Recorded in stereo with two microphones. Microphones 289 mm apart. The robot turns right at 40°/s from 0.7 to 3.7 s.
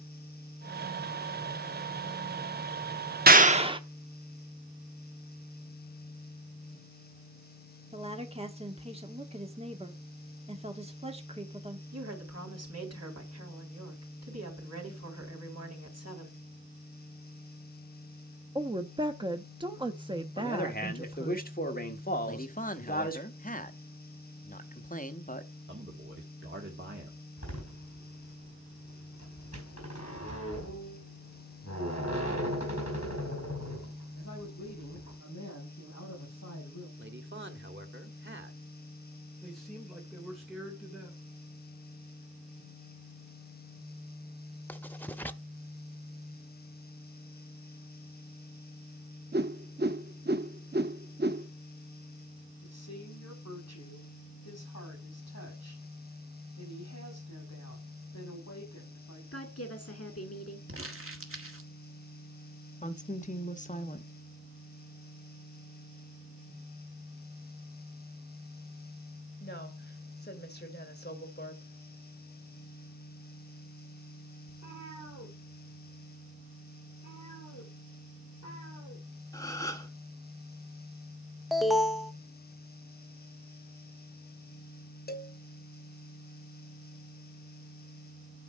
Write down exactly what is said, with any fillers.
The latter cast an impatient look at his neighbor, and felt his flesh creep with a "You heard the promise made to her by Caroline York, to be up and ready for her every morning at seven." "Oh, Rebecca, don't let's say that." On the other hand, if the wished-for rain falls, Lady Fawn, however, is... had. Not complained, but... Some of the boys darted by him. As I was waiting, a man came out of a side room. Lady Fawn, however, had. They seemed like they were scared to death. Virtue, his heart is touched, and he has no doubt been awakened by... God give us a happy meeting. Constantine was silent. "No," said Mister Dennis Oglethorpe. Ow! Ow! Ow!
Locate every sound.
3.3 s a clap: 35° right (ahead or behind), 0.8 m; by 3.8 s 20° right (ahead or behind), 0.8 m
7.9 s a woman speaking: 20° right (ahead or behind), 1.8 m
11.9 s a woman speaking: 65° right (ahead or behind), 4 m
18.6 s a woman speaking: 15° right (ahead or behind), 0.6 m
20.4 s a man speaking: 30° left (ahead or behind), 1.3 m
22.2 s a man speaking: 30° left (ahead or behind), 0.8 m
25.7 s a man speaking: 45° right (ahead or behind), 1.5 m
27.4 s a door slam: 65° left (ahead or behind), 4 m
34.1 s a man speaking: 65° left (ahead or behind), 5.5 m
37.0 s a man speaking: 40° right (ahead or behind), 1.5 m
39.4 s a man speaking: centre (ahead or behind), 3 m
44.7 s writing: 5° left (ahead or behind), 0.5 m
49.3 s a whoosh: 35° right (ahead or behind), 0.6 m
52.6 s a woman speaking: 70° left (ahead or behind), 6 m
59.3 s a woman speaking: 60° left (ahead or behind), 1.8 m
60.7 s crumpling: 50° right (ahead or behind), 1.6 m
62.8 s a woman speaking: 25° left (ahead or behind), 0.9 m
69.4 s a woman speaking: 35° left (ahead or behind), 2 m
74.5 s a cat meowing: 55° left (ahead or behind), 4.5 m
79.3 s a gasp: 10° left (ahead or behind), 1.2 m
81.5 s an alarm: centre (ahead or behind), 0.7 m
85.1 s a cowbell: 35° left (ahead or behind), 0.7 m